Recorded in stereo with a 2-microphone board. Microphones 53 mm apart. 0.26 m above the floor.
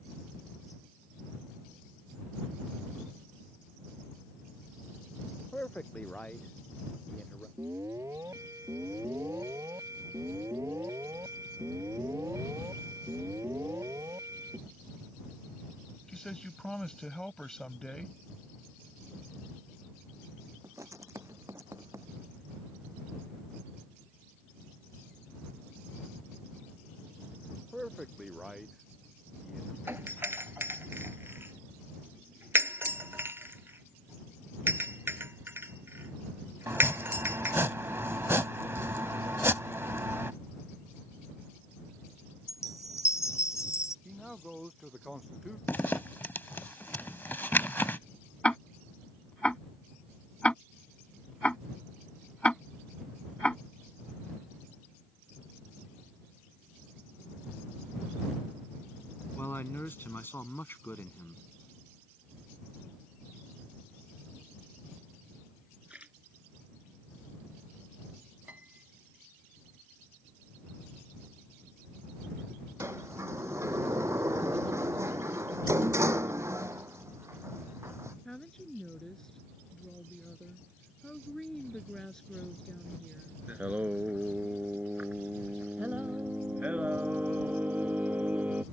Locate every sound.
5.5 s a man speaking: 25° left (ahead or behind)
7.6 s an alarm: 75° right (ahead or behind)
16.1 s a man speaking: 15° left (ahead or behind)
20.6 s writing: 85° right
27.7 s a man speaking: 10° right (ahead or behind)
29.9 s a doorbell: 45° right (ahead or behind)
36.7 s chopping: 50° right (ahead or behind)
42.5 s a chime: 75° left (ahead or behind)
44.0 s a man speaking: centre (ahead or behind)
45.7 s a zipper: 40° left (ahead or behind)
48.4 s ticking: 25° left (ahead or behind)
59.4 s a man speaking: 45° left (ahead or behind)
65.9 s a splash: 25° right (ahead or behind)
68.5 s a piano: 30° right (ahead or behind)
72.8 s a sliding door: 65° right (ahead or behind)
78.2 s a woman speaking: 10° left (ahead or behind)
83.5 s singing: 30° right (ahead or behind)